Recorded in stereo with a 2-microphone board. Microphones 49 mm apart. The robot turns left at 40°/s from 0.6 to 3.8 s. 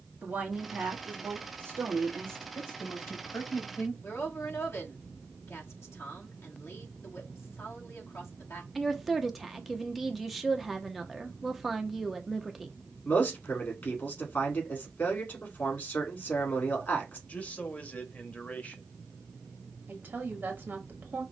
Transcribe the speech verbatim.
The winding path was once stony and... What's the most impertinent thing? We're over an oven, gasped Tom, and laid the whip solidly across the back. And your third attack, if indeed you should have another, will find you at liberty. Most primitive peoples defined it as failure to perform certain ceremonial acts. Just so is it in duration. I tell you, that's not the point.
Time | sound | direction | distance
0.2 | a woman speaking | 30° right | 1.1 m
2.5 | a woman speaking | 115° left | 3.5 m
4.0 | a woman speaking | 65° left (ahead or behind) | 1.2 m
8.8 | a woman speaking | centre (ahead or behind) | 0.6 m
13.1 | a man speaking | 45° left (ahead or behind) | 2 m
17.3 | a man speaking | 30° left (ahead or behind) | 0.9 m
19.9 | a woman speaking | 40° right (ahead or behind) | 1.3 m